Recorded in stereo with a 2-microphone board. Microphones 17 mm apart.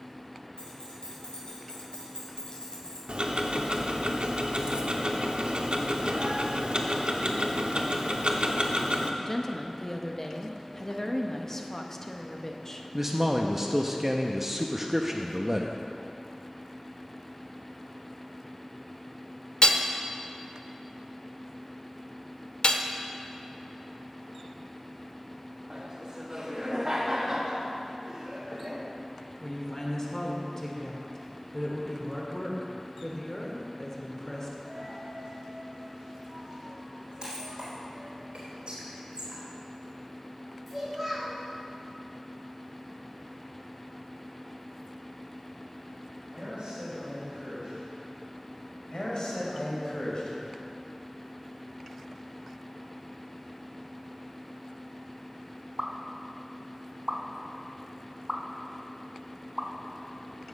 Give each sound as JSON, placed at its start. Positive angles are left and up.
{"t": 0.6, "sound": "keys jangling", "side_deg": 70, "distance_m": 4.5}
{"t": 3.1, "sound": "ticking", "side_deg": -70, "distance_m": 1.0}
{"t": 9.2, "sound": "a woman speaking", "side_deg": 25, "distance_m": 0.9}
{"t": 12.9, "sound": "a man speaking", "side_deg": -20, "distance_m": 0.6}
{"t": 19.6, "sound": "hammering", "side_deg": 70, "distance_m": 0.7}
{"t": 25.7, "sound": "laughter", "side_deg": -35, "distance_m": 1.4}
{"t": 29.4, "sound": "a woman speaking", "side_deg": 25, "distance_m": 2.0}
{"t": 34.6, "sound": "a dropped coin", "side_deg": -45, "distance_m": 4.0}
{"t": 38.3, "sound": "whispering", "side_deg": -65, "distance_m": 3.5}
{"t": 40.7, "sound": "a child speaking", "side_deg": 0, "distance_m": 4.0}
{"t": 46.3, "sound": "a man speaking", "side_deg": -50, "distance_m": 4.0}
{"t": 48.9, "sound": "a man speaking", "side_deg": 60, "distance_m": 3.5}
{"t": 55.8, "sound": "a pop", "side_deg": -50, "distance_m": 1.4}